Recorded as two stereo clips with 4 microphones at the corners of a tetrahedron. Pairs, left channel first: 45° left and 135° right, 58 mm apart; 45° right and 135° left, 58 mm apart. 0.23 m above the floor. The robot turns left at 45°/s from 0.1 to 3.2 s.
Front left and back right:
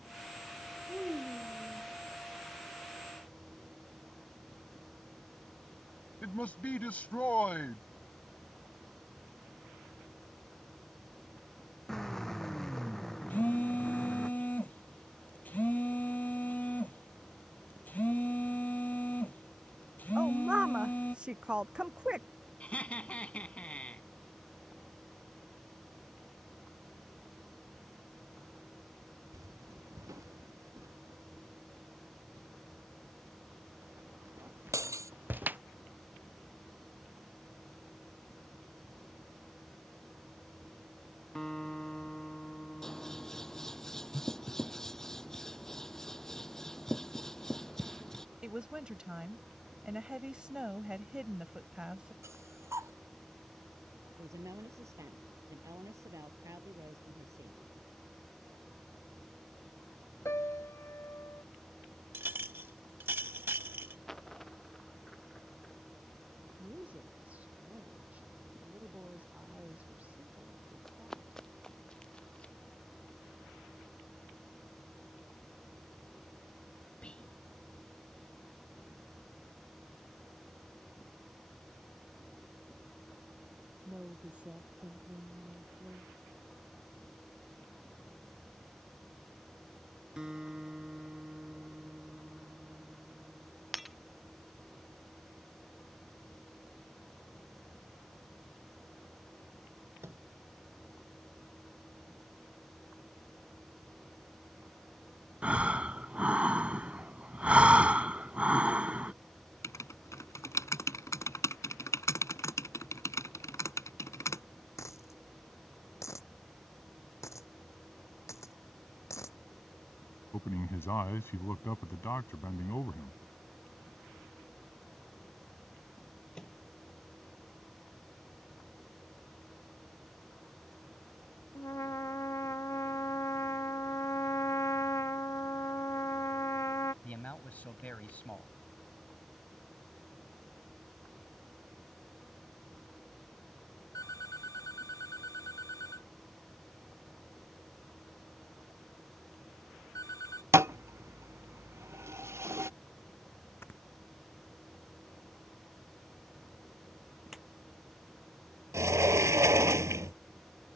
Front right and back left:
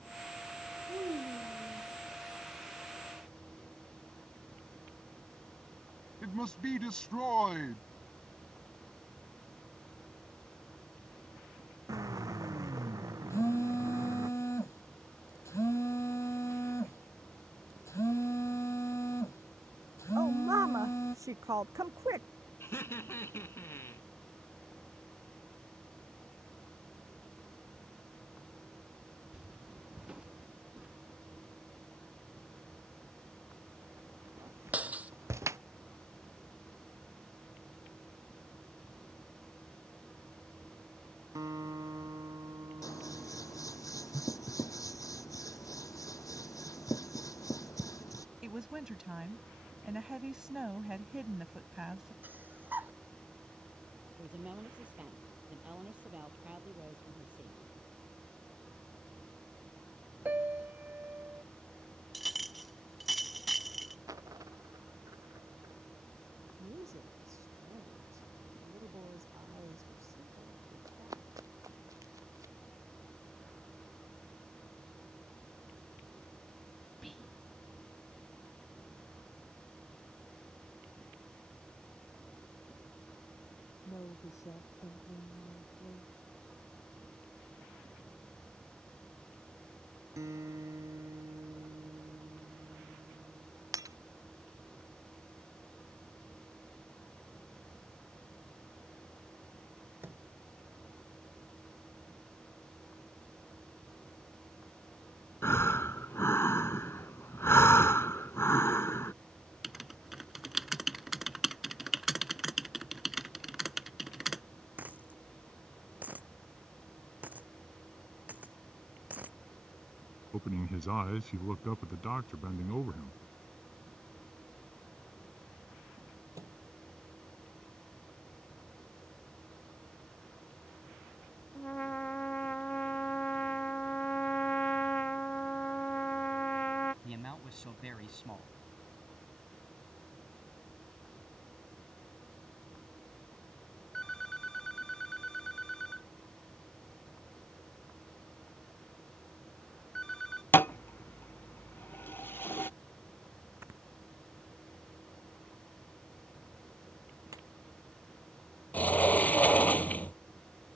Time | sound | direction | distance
0.9 | a child speaking | 150° left | ?
6.2 | a man speaking | 15° left | ?
11.9 | a drill | 130° left | ?
13.3 | a phone buzzing | 15° right | ?
20.1 | a woman speaking | 155° left | ?
22.6 | laughter | 15° right | ?
29.3 | footsteps | 150° right | ?
34.7 | breaking glass | 160° right | ?
41.4 | a guitar | 130° left | ?
42.8 | scissors | 35° right | ?
48.4 | a woman speaking | 170° right | ?
52.2 | breathing | 170° right | ?
54.2 | a woman speaking | 155° right | ?
60.2 | a piano | 80° left | ?
62.1 | a clink | 135° right | ?
64.1 | a dropped coin | 130° left | ?
66.6 | a woman speaking | 160° left | ?
70.8 | running footsteps | 130° left | ?
77.0 | whispering | 40° left | ?
83.8 | a woman speaking | 65° right | ?
90.2 | a guitar | 150° left | ?
93.7 | breaking glass | 135° left | ?
100.0 | a microwave | 175° right | ?
105.4 | breathing | 70° right | ?
109.6 | writing | 50° left | ?
114.8 | a dropped coin | 75° left | ?
120.3 | a man speaking | 35° left | ?
126.3 | a microwave | 120° left | ?
131.6 | a trumpet | 20° left | ?
137.0 | a man speaking | 25° left | ?
143.9 | a phone ringing | 35° left | ?
150.5 | a thud | 95° right | ?
153.6 | snoring | 95° left | ?
157.3 | a clap | 140° left | ?
158.7 | a sliding door | 105° right | ?